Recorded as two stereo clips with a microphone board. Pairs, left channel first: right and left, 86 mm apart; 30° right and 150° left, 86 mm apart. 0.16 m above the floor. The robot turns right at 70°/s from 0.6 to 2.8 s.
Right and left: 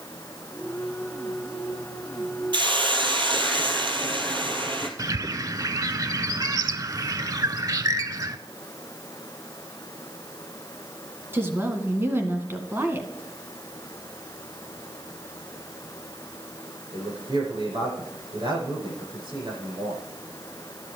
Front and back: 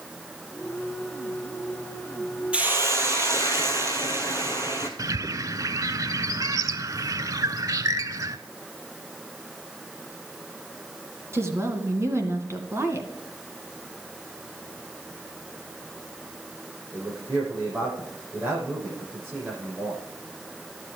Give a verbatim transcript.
'Tis well you knew enough to apply it. They looked fearfully about them. Without moving, they could see nothing more.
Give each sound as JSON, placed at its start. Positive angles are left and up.
{"t": 2.5, "sound": "a hiss", "azimuth_deg": 75, "distance_m": 1.6}
{"t": 5.0, "sound": "a bird", "azimuth_deg": 120, "distance_m": 0.6}
{"t": 11.3, "sound": "a woman speaking", "azimuth_deg": 130, "distance_m": 1.8}
{"t": 16.9, "sound": "a man speaking", "azimuth_deg": 95, "distance_m": 7.5}